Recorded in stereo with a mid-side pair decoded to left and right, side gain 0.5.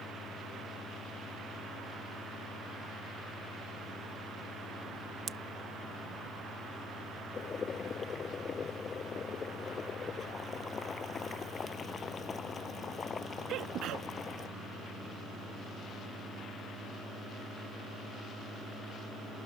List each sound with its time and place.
5.3 s a pop: 40° right
7.3 s boiling: 40° left
13.5 s a sneeze: 65° right